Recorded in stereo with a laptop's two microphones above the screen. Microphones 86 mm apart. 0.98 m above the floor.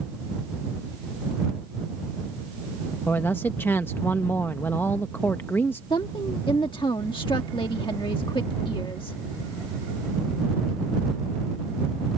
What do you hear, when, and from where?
3.1 s a man speaking: 25° left (ahead or behind)
5.9 s a woman speaking: 70° left (ahead or behind)